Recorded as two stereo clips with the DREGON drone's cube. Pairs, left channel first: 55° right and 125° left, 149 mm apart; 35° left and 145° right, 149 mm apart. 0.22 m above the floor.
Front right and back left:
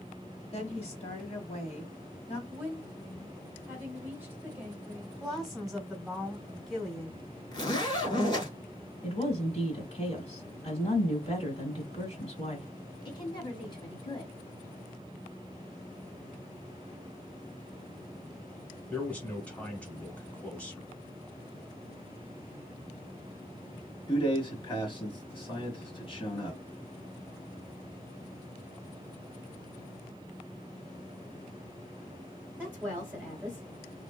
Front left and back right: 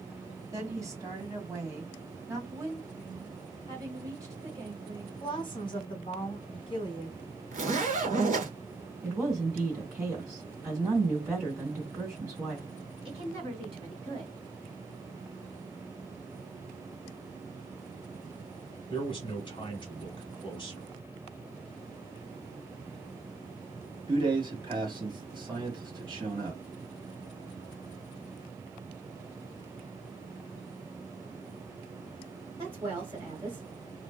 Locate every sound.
0.5 s a woman speaking: 85° right, 1.4 m
2.5 s a woman speaking: 175° right, 1.5 m
5.2 s a woman speaking: 35° left, 1.5 m
7.5 s a zipper: 115° right, 1.1 m
9.0 s a woman speaking: 85° right, 1.9 m
13.1 s a woman speaking: 105° right, 1.8 m
18.9 s a man speaking: 20° left, 1.5 m
24.1 s a man speaking: 100° right, 1.5 m
32.6 s a woman speaking: 170° right, 1.7 m